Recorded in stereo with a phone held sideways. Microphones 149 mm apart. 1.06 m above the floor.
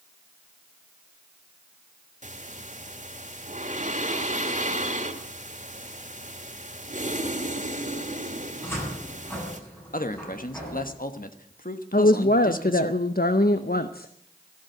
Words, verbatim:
Other impressions, less ultimate, proved puzzling. I was wild for that little darling at once.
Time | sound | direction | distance
2.2 | breathing | 50° right (ahead or behind) | 1.9 m
8.6 | a cupboard door | 15° left (ahead or behind) | 8.5 m
9.9 | a man speaking | 60° left (ahead or behind) | 1.1 m
11.9 | a woman speaking | 70° left (ahead or behind) | 0.7 m